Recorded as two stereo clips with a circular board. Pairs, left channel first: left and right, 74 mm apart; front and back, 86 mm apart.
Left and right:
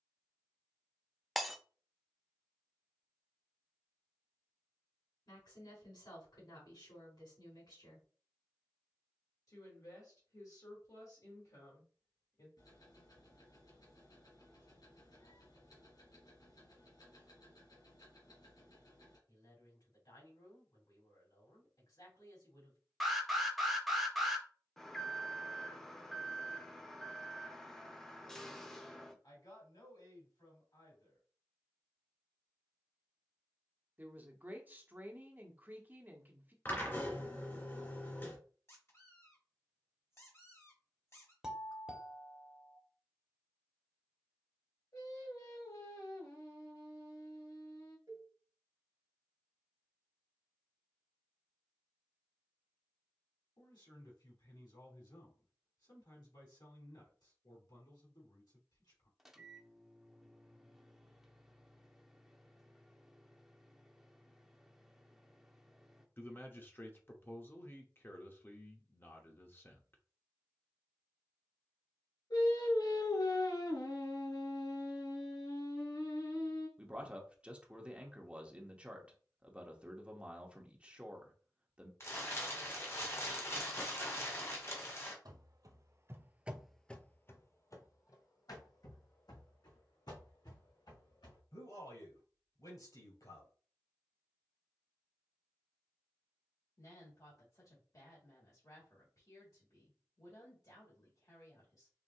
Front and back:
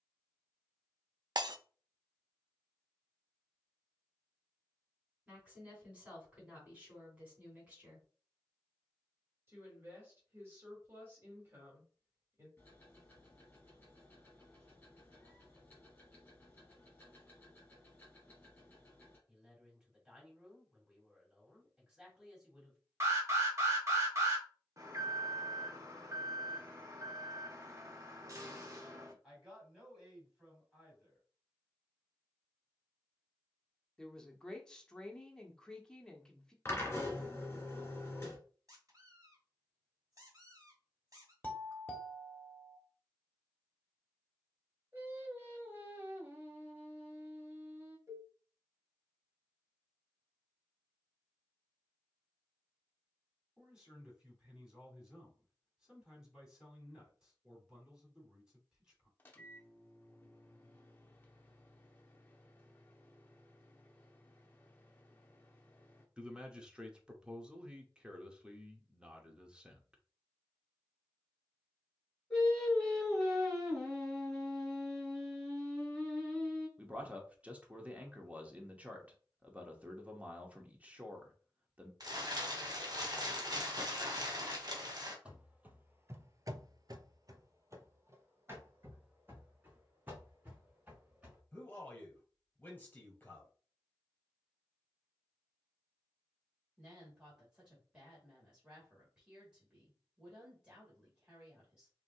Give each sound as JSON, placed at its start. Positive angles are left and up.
{"t": 1.4, "sound": "breaking glass", "azimuth_deg": 180, "distance_m": 0.5}
{"t": 5.3, "sound": "a woman speaking", "azimuth_deg": 105, "distance_m": 3.5}
{"t": 9.5, "sound": "a woman speaking", "azimuth_deg": 120, "distance_m": 2.5}
{"t": 12.6, "sound": "ticking", "azimuth_deg": 70, "distance_m": 2.5}
{"t": 19.3, "sound": "a man speaking", "azimuth_deg": 100, "distance_m": 3.5}
{"t": 23.0, "sound": "an alarm", "azimuth_deg": 180, "distance_m": 1.5}
{"t": 24.8, "sound": "an alarm", "azimuth_deg": 170, "distance_m": 0.8}
{"t": 29.2, "sound": "a man speaking", "azimuth_deg": 95, "distance_m": 3.5}
{"t": 34.0, "sound": "a woman speaking", "azimuth_deg": -70, "distance_m": 0.9}
{"t": 36.6, "sound": "a drill", "azimuth_deg": 50, "distance_m": 1.7}
{"t": 38.7, "sound": "a squeak", "azimuth_deg": 135, "distance_m": 1.7}
{"t": 41.4, "sound": "a doorbell", "azimuth_deg": -20, "distance_m": 1.1}
{"t": 44.9, "sound": "singing", "azimuth_deg": 115, "distance_m": 1.6}
{"t": 48.1, "sound": "a cowbell", "azimuth_deg": -125, "distance_m": 1.4}
{"t": 53.6, "sound": "a man speaking", "azimuth_deg": 95, "distance_m": 3.5}
{"t": 59.2, "sound": "a microwave", "azimuth_deg": -10, "distance_m": 0.8}
{"t": 66.2, "sound": "a man speaking", "azimuth_deg": 110, "distance_m": 0.9}
{"t": 72.3, "sound": "singing", "azimuth_deg": 80, "distance_m": 2.5}
{"t": 76.8, "sound": "a man speaking", "azimuth_deg": -135, "distance_m": 0.9}
{"t": 82.0, "sound": "crumpling", "azimuth_deg": 140, "distance_m": 1.7}
{"t": 85.2, "sound": "running footsteps", "azimuth_deg": -105, "distance_m": 1.1}
{"t": 91.5, "sound": "a man speaking", "azimuth_deg": 65, "distance_m": 3.0}
{"t": 96.8, "sound": "a woman speaking", "azimuth_deg": 105, "distance_m": 2.0}